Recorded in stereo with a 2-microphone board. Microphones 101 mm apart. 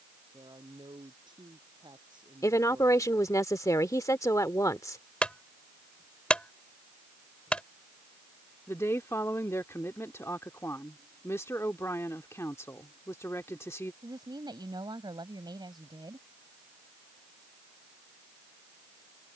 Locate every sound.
0.3 s a woman speaking: 45° right (ahead or behind)
2.4 s a woman speaking: 35° left (ahead or behind)
5.2 s a clunk: 10° left (ahead or behind)
8.7 s a woman speaking: 30° left (ahead or behind)
14.0 s a woman speaking: 50° right (ahead or behind)